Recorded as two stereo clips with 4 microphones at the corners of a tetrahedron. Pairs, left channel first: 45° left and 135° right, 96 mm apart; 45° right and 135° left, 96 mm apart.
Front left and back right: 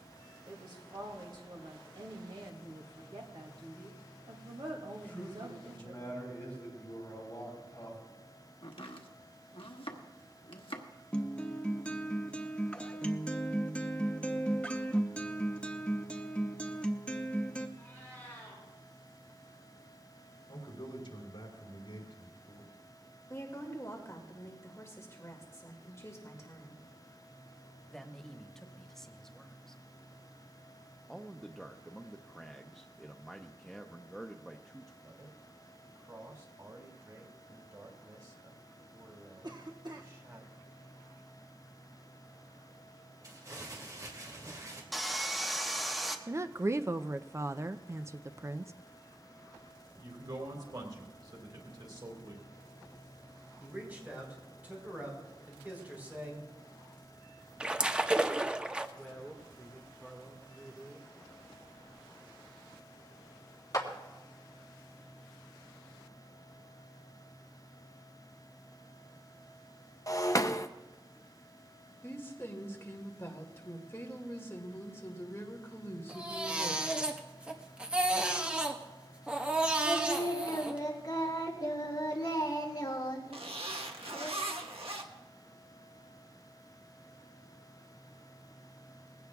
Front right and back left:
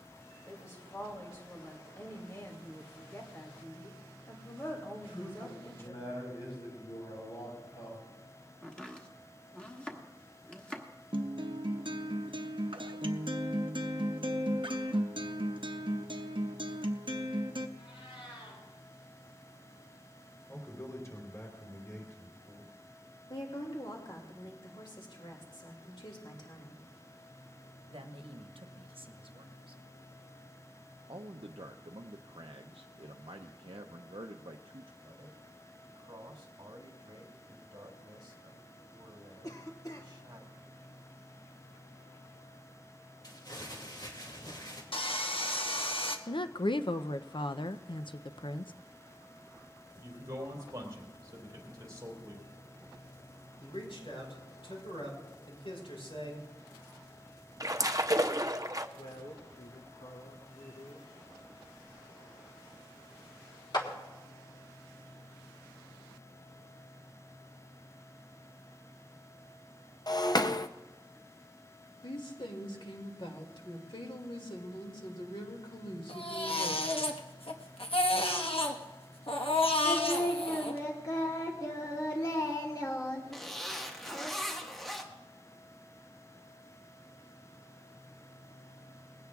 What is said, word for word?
It was folly to elect any man who would forget that duty and promote only his own interest. The matter is that you are a long come. Uncle Billy turned back from the gate to the pool. We are going to walk up and leave the horses to rest so I can choose my time. Then the Emu took me to see his works. All in the dark, among the crags, in a mighty cavern guarded by two cross already draped in the darkness of the shadow. Do not grieve over it, Father, answered the prince. You can go on sponging, said the hypnotist sulkily. He reached out, took her up, and kissed her, saying, well, these things came about through a fatal resemblance of the river Calusa to the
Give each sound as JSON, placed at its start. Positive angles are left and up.
{"t": 0.5, "sound": "a woman speaking", "azimuth_deg": -105, "distance_m": 2.5}
{"t": 5.0, "sound": "a man speaking", "azimuth_deg": -25, "distance_m": 8.5}
{"t": 8.6, "sound": "chopping", "azimuth_deg": 35, "distance_m": 1.3}
{"t": 11.1, "sound": "a guitar", "azimuth_deg": 120, "distance_m": 0.8}
{"t": 17.8, "sound": "a cat meowing", "azimuth_deg": -25, "distance_m": 8.0}
{"t": 20.5, "sound": "a man speaking", "azimuth_deg": 15, "distance_m": 3.5}
{"t": 23.3, "sound": "a woman speaking", "azimuth_deg": -10, "distance_m": 2.0}
{"t": 27.9, "sound": "a man speaking", "azimuth_deg": 130, "distance_m": 1.1}
{"t": 31.1, "sound": "a man speaking", "azimuth_deg": 135, "distance_m": 0.6}
{"t": 35.0, "sound": "a man speaking", "azimuth_deg": 175, "distance_m": 2.5}
{"t": 39.4, "sound": "a cough", "azimuth_deg": -95, "distance_m": 2.0}
{"t": 43.2, "sound": "crumpling", "azimuth_deg": -85, "distance_m": 2.5}
{"t": 44.9, "sound": "sawing", "azimuth_deg": -45, "distance_m": 1.0}
{"t": 46.3, "sound": "a woman speaking", "azimuth_deg": -75, "distance_m": 0.5}
{"t": 50.0, "sound": "a man speaking", "azimuth_deg": -170, "distance_m": 3.5}
{"t": 53.6, "sound": "a man speaking", "azimuth_deg": -65, "distance_m": 4.5}
{"t": 57.6, "sound": "a splash", "azimuth_deg": 150, "distance_m": 0.7}
{"t": 59.0, "sound": "a man speaking", "azimuth_deg": -50, "distance_m": 1.8}
{"t": 63.7, "sound": "a clap", "azimuth_deg": -5, "distance_m": 1.5}
{"t": 70.1, "sound": "breaking glass", "azimuth_deg": -5, "distance_m": 0.6}
{"t": 72.0, "sound": "a woman speaking", "azimuth_deg": -20, "distance_m": 2.0}
{"t": 76.1, "sound": "a baby crying", "azimuth_deg": -55, "distance_m": 1.3}
{"t": 79.8, "sound": "singing", "azimuth_deg": 0, "distance_m": 2.5}
{"t": 83.3, "sound": "a zipper", "azimuth_deg": -135, "distance_m": 1.5}